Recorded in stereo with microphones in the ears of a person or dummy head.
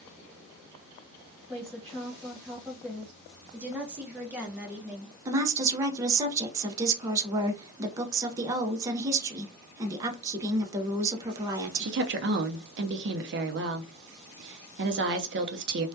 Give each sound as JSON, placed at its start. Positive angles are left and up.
{"t": 1.5, "sound": "a woman speaking", "side_deg": -5, "distance_m": 1.2}
{"t": 3.5, "sound": "a woman speaking", "side_deg": -10, "distance_m": 0.6}
{"t": 5.2, "sound": "a woman speaking", "side_deg": -25, "distance_m": 0.5}
{"t": 11.8, "sound": "a woman speaking", "side_deg": -55, "distance_m": 0.5}